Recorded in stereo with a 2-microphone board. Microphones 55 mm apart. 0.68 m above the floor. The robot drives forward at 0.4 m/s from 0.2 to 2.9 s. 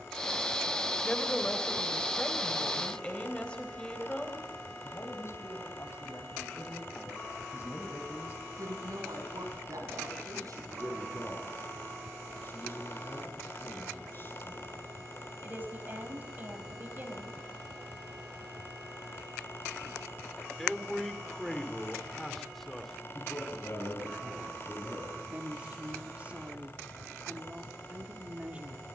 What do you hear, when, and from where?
1.0 s a woman speaking: 25° left (ahead or behind), 3.5 m; by 4.4 s 20° left (ahead or behind), 4 m
4.8 s a man speaking: 50° left (ahead or behind), 3.5 m
8.6 s a woman speaking: 80° right, 5.5 m
10.6 s a man speaking: 40° left (ahead or behind), 8.5 m
15.4 s a woman speaking: 30° right (ahead or behind), 4.5 m
20.6 s a man speaking: 5° left (ahead or behind), 2.5 m
23.1 s a man speaking: 45° left (ahead or behind), 8 m
25.3 s a woman speaking: 25° right (ahead or behind), 1.6 m